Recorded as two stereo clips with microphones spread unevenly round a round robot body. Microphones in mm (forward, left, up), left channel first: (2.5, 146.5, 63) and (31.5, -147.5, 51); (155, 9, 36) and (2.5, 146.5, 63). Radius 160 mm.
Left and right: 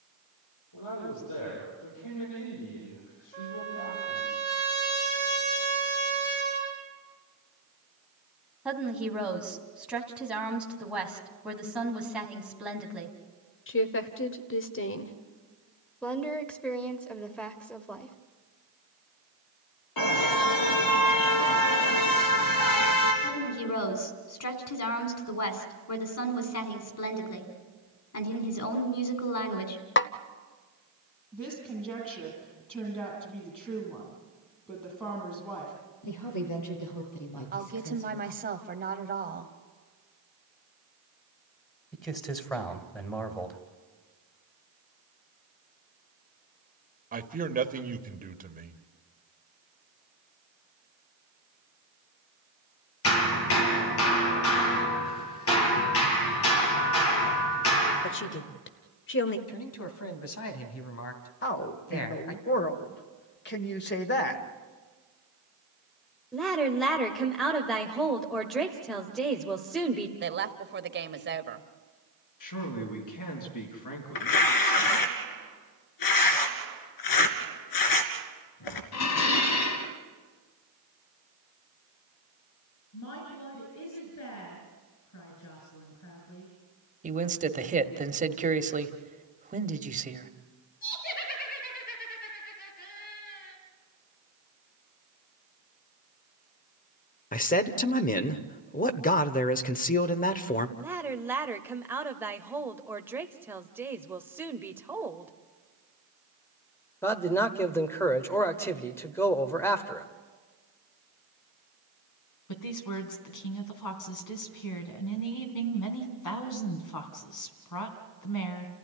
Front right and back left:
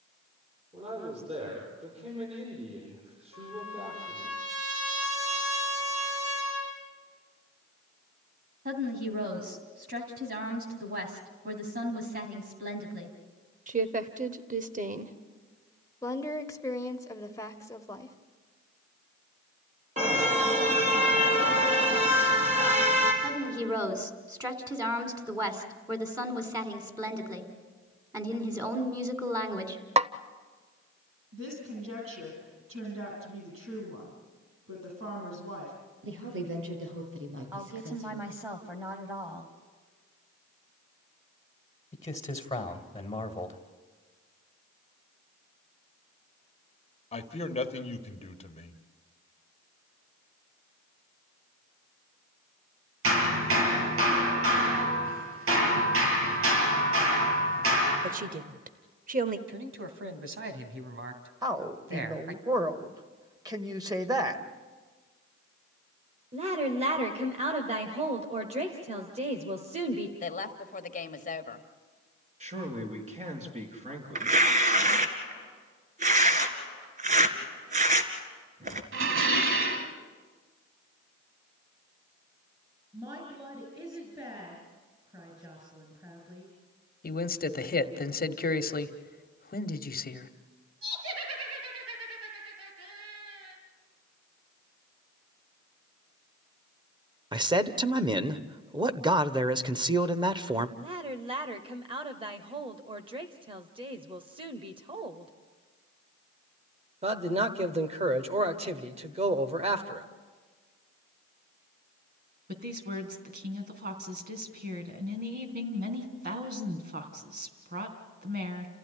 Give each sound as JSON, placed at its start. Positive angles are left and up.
{"t": 0.7, "sound": "a man speaking", "azimuth_deg": 80, "distance_m": 9.0}
{"t": 3.3, "sound": "a trumpet", "azimuth_deg": 175, "distance_m": 4.0}
{"t": 8.7, "sound": "a woman speaking", "azimuth_deg": -170, "distance_m": 3.0}
{"t": 13.7, "sound": "a woman speaking", "azimuth_deg": 100, "distance_m": 1.3}
{"t": 16.0, "sound": "a woman speaking", "azimuth_deg": 10, "distance_m": 1.7}
{"t": 20.0, "sound": "a car horn", "azimuth_deg": 85, "distance_m": 5.5}
{"t": 23.2, "sound": "a woman speaking", "azimuth_deg": 65, "distance_m": 3.5}
{"t": 30.0, "sound": "a snare drum", "azimuth_deg": 90, "distance_m": 0.7}
{"t": 31.3, "sound": "a woman speaking", "azimuth_deg": 180, "distance_m": 9.5}
{"t": 36.0, "sound": "a woman speaking", "azimuth_deg": 125, "distance_m": 6.5}
{"t": 37.5, "sound": "a woman speaking", "azimuth_deg": -140, "distance_m": 2.0}
{"t": 41.9, "sound": "a man speaking", "azimuth_deg": 20, "distance_m": 2.0}
{"t": 47.1, "sound": "a man speaking", "azimuth_deg": -50, "distance_m": 1.6}
{"t": 53.0, "sound": "hammering", "azimuth_deg": 140, "distance_m": 8.0}
{"t": 58.0, "sound": "a woman speaking", "azimuth_deg": 110, "distance_m": 1.1}
{"t": 59.5, "sound": "a man speaking", "azimuth_deg": 130, "distance_m": 2.5}
{"t": 61.4, "sound": "a man speaking", "azimuth_deg": 65, "distance_m": 1.9}
{"t": 66.3, "sound": "a woman speaking", "azimuth_deg": -175, "distance_m": 1.6}
{"t": 70.2, "sound": "a woman speaking", "azimuth_deg": -55, "distance_m": 1.5}
{"t": 72.4, "sound": "a man speaking", "azimuth_deg": 85, "distance_m": 4.5}
{"t": 74.2, "sound": "tearing paper", "azimuth_deg": 90, "distance_m": 2.0}
{"t": 78.9, "sound": "dishes clattering", "azimuth_deg": 125, "distance_m": 1.6}
{"t": 82.9, "sound": "a woman speaking", "azimuth_deg": 65, "distance_m": 6.0}
{"t": 87.0, "sound": "a man speaking", "azimuth_deg": -30, "distance_m": 1.4}
{"t": 90.8, "sound": "laughter", "azimuth_deg": 155, "distance_m": 6.5}
{"t": 97.3, "sound": "a man speaking", "azimuth_deg": 80, "distance_m": 1.0}
{"t": 100.8, "sound": "a woman speaking", "azimuth_deg": -160, "distance_m": 1.2}
{"t": 107.0, "sound": "a man speaking", "azimuth_deg": 175, "distance_m": 1.3}
{"t": 112.5, "sound": "a woman speaking", "azimuth_deg": 100, "distance_m": 3.5}